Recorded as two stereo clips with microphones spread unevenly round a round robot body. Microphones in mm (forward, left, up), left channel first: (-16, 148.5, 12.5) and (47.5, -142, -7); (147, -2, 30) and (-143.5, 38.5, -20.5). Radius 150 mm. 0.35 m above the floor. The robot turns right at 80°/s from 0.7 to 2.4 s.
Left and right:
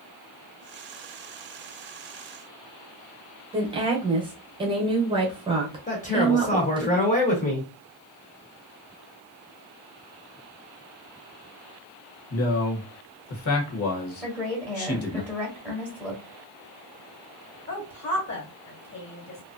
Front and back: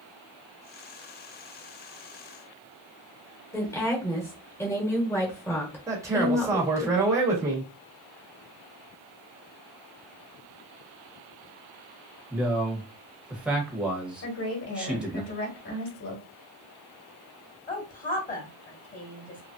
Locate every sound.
3.5 s a woman speaking: 100° right, 1.0 m
5.9 s a man speaking: 135° left, 0.9 m
12.3 s a man speaking: 100° left, 1.0 m
14.2 s a woman speaking: 15° left, 1.4 m
17.7 s a woman speaking: 60° left, 1.8 m